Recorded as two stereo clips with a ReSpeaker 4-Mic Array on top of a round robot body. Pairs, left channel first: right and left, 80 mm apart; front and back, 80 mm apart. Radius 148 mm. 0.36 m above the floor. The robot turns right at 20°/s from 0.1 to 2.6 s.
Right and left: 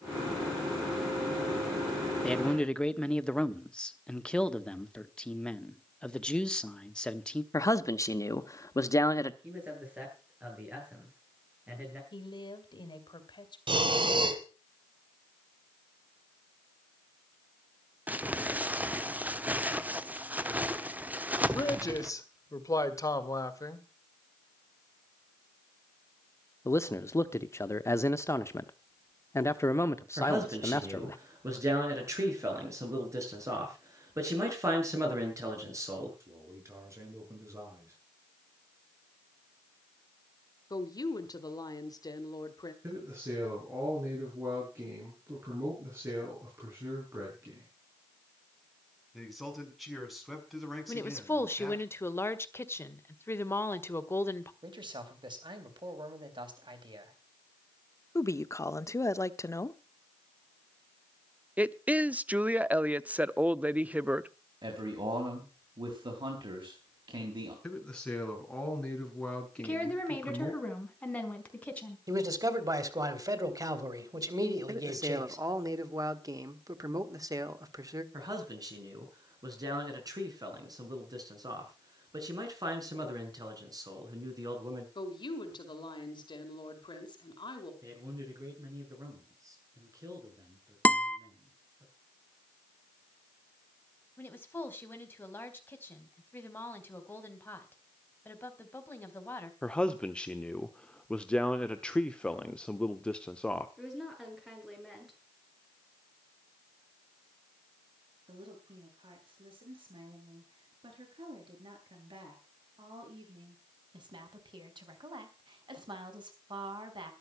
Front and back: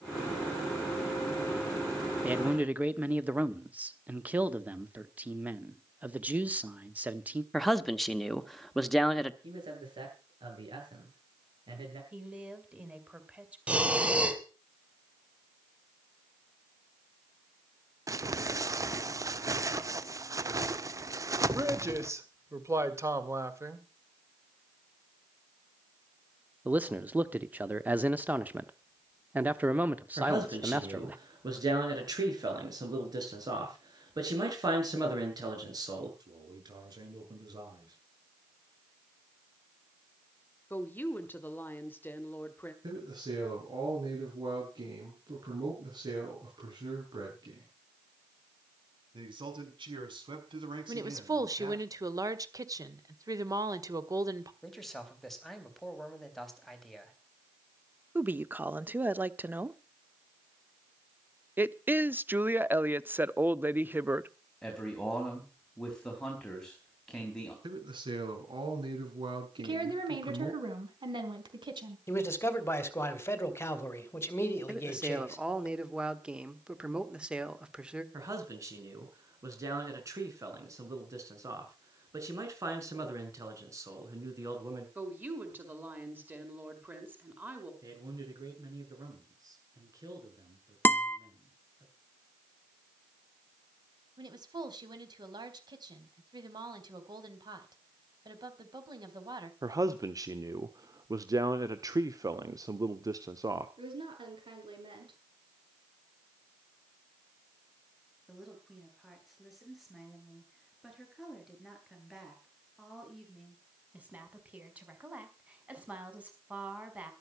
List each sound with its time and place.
2.2 s a man speaking: 155° right, 1.4 m; by 7.4 s 150° right, 1.4 m
7.5 s a man speaking: 90° right, 1.2 m
9.4 s a man speaking: 160° left, 10 m
12.1 s a woman speaking: 105° right, 3 m
13.7 s breathing: 105° left, 1.3 m
18.1 s crumpling: 155° left, 1.3 m
21.5 s a man speaking: 130° right, 2.5 m
26.6 s a man speaking: 120° right, 1.0 m
30.2 s a man speaking: 140° left, 8 m
36.2 s a man speaking: 145° left, 8 m
40.7 s a woman speaking: 65° right, 1.5 m
42.8 s a man speaking: 145° left, 8.5 m
49.1 s a man speaking: straight behind, 6 m
50.9 s a woman speaking: 145° right, 1.9 m
54.6 s a man speaking: 85° left, 4 m
58.1 s a woman speaking: 125° right, 1.1 m
61.6 s a woman speaking: 145° left, 0.8 m
64.6 s a man speaking: 85° left, 4 m
67.6 s a man speaking: 170° right, 5 m
69.6 s a woman speaking: 165° right, 4.5 m
72.1 s a man speaking: 55° left, 3 m
74.7 s a man speaking: 105° left, 2 m
78.1 s a man speaking: 130° left, 6 m
85.0 s a woman speaking: 115° right, 4.5 m
87.8 s a man speaking: 135° left, 8 m
90.8 s a guitar: 40° right, 1.2 m
94.2 s a woman speaking: 155° right, 3.5 m
99.6 s a man speaking: 165° right, 1.2 m
103.8 s a woman speaking: straight behind, 7.5 m
108.3 s a woman speaking: 90° left, 7.5 m
113.9 s a woman speaking: 110° left, 5 m